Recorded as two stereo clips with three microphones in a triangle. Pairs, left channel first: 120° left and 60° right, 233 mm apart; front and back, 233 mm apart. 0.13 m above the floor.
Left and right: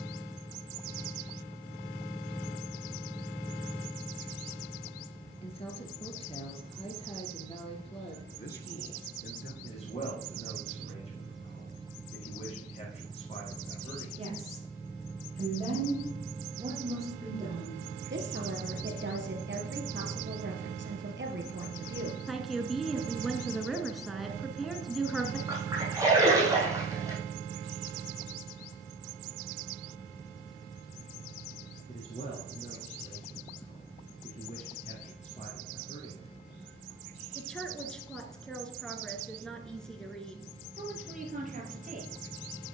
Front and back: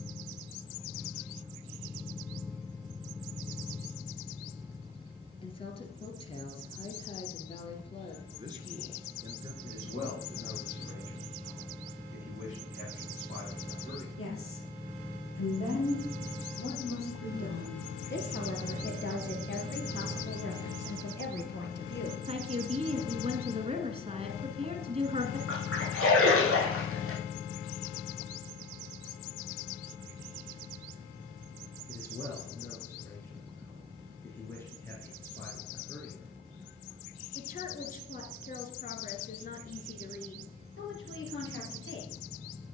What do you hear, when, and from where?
5.4 s a woman speaking: 60° left, 1.9 m
8.3 s a man speaking: 120° left, 1.8 m
9.6 s a man speaking: 55° left, 5.5 m
14.2 s a woman speaking: straight ahead, 4 m
18.1 s a woman speaking: 30° right, 2.5 m
22.3 s a woman speaking: 150° right, 1.2 m
25.5 s a splash: 15° left, 3.5 m
31.9 s a man speaking: 75° left, 2.0 m
37.4 s a woman speaking: 35° left, 1.5 m
40.8 s a woman speaking: 10° right, 3 m